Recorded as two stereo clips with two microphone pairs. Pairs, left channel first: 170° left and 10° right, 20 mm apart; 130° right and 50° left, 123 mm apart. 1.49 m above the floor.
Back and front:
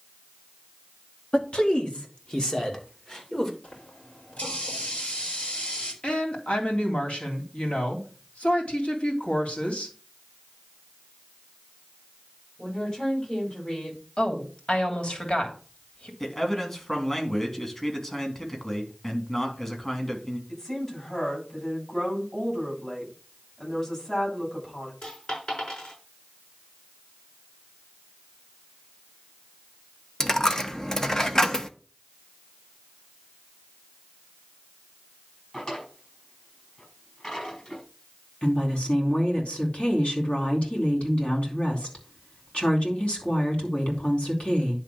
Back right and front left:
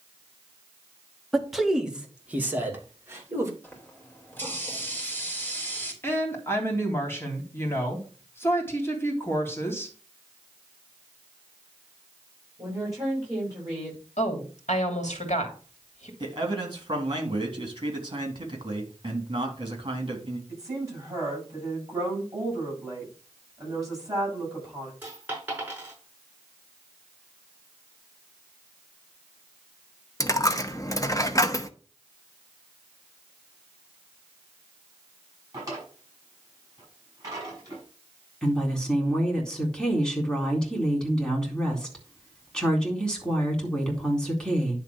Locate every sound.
1.3 s a man speaking: 145° left, 2 m; by 3.5 s 120° left, 3 m
3.6 s a running tap: 155° left, 3 m
6.0 s a woman speaking: 160° left, 3 m
12.6 s a woman speaking: 115° left, 6.5 m
14.2 s a woman speaking: 145° right, 2.5 m
16.2 s a man speaking: 105° left, 3.5 m
20.5 s a woman speaking: 115° left, 8.5 m
25.0 s a dropped coin: 125° left, 6 m
30.2 s a dropped coin: 150° right, 0.8 m
35.5 s a drawer: 110° left, 6 m
38.4 s a woman speaking: 145° left, 4 m